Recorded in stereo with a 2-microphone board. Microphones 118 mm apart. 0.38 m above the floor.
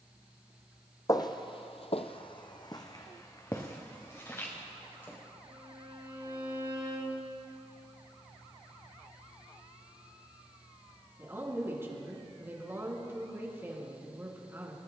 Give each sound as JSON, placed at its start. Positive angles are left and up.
{"t": 1.1, "sound": "footsteps", "side_deg": 30, "distance_m": 0.8}
{"t": 5.4, "sound": "a violin", "side_deg": -50, "distance_m": 5.5}
{"t": 11.2, "sound": "a woman speaking", "side_deg": -20, "distance_m": 3.0}